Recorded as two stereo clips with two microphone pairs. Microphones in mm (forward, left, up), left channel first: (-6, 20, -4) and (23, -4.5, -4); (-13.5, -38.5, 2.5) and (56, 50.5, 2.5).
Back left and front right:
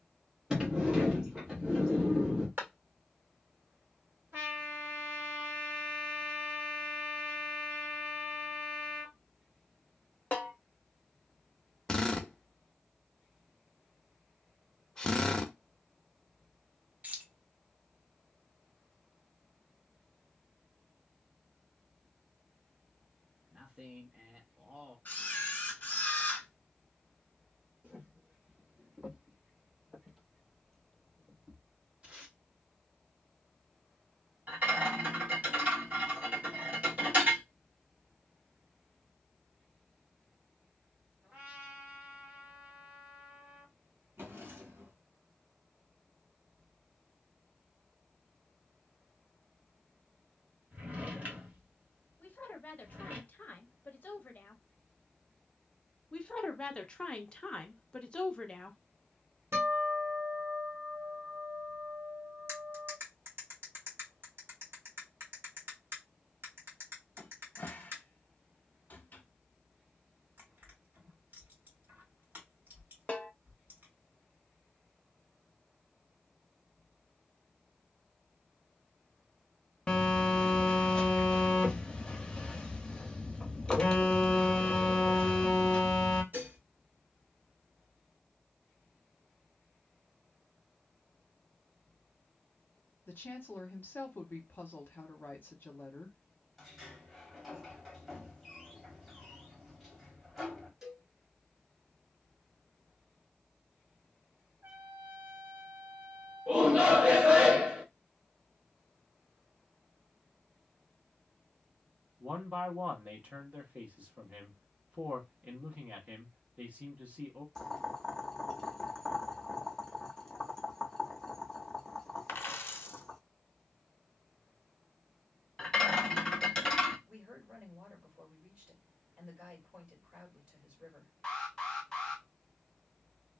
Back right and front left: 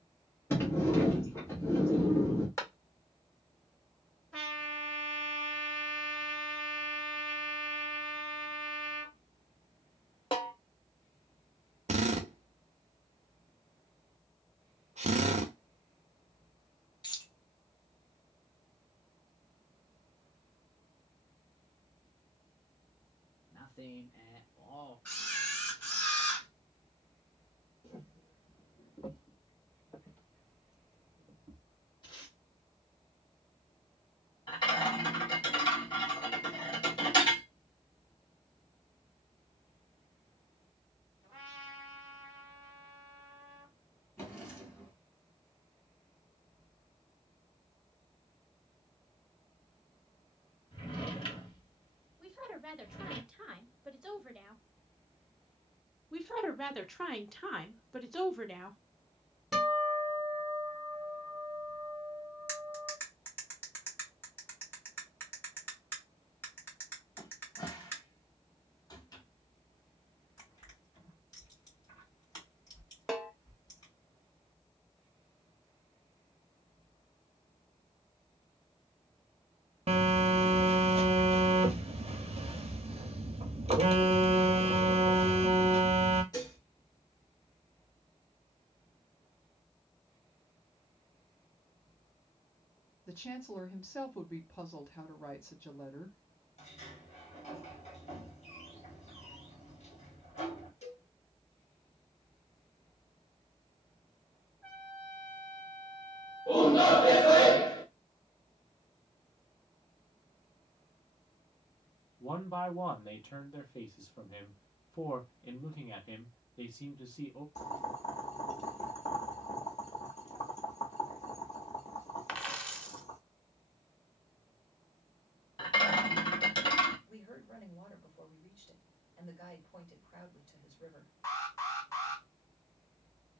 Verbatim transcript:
Nothing at all. We've had a rather trying time, but it's over now. We've had a rather trying time, but it's over now. The Chancellor himself would be puzzled how to write such a letter. One by one they turned their faces from him, for, in looking at him, they seemed to see open... We heard running water before we reached it, and the guide pointed proudly to his river.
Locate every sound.
0.5 s a sliding door: 80° right, 1.0 m
2.6 s a clap: 65° right, 1.8 m
4.3 s a trumpet: 45° right, 2 m
10.3 s a snare drum: 170° right, 1.0 m
11.9 s a drill: 70° left, 0.5 m
17.0 s keys jangling: 80° right, 0.6 m
23.5 s a man speaking: 80° right, 0.8 m
25.1 s a camera shutter: 165° left, 1.3 m
27.8 s footsteps: 100° right, 1.5 m; by 31.6 s 80° left, 0.8 m
32.0 s tape being pulled: 90° right, 1.5 m
34.5 s a rattle: 80° right, 1.3 m
41.2 s a trumpet: 100° right, 2.0 m
44.2 s a drawer: 55° right, 1.8 m
50.7 s a drawer: 85° right, 1.1 m
52.2 s a woman speaking: 130° left, 0.7 m
56.1 s a woman speaking: 140° left, 0.5 m
59.5 s a guitar: 35° right, 1.1 m
62.5 s cutlery clinking: 55° right, 1.3 m
67.2 s a cupboard door: straight behind, 0.5 m
70.4 s crushing: 70° right, 1.9 m
73.1 s a snare drum: 135° left, 0.7 m
79.9 s a phone buzzing: 70° left, 0.6 m
86.3 s dishes clattering: 70° right, 1.3 m
93.1 s a woman speaking: 165° left, 0.9 m
96.6 s a sliding door: 130° right, 1.2 m
100.8 s a cowbell: 115° right, 1.4 m
104.6 s a trumpet: 50° right, 1.6 m
106.5 s a shout: 90° right, 0.8 m
112.2 s a man speaking: 80° right, 1.1 m
117.5 s boiling: 145° right, 0.7 m
122.3 s a dropped coin: 150° left, 0.5 m
125.6 s a rattle: 150° right, 0.6 m
127.1 s a woman speaking: 90° right, 1.8 m
131.2 s an alarm: 165° right, 0.8 m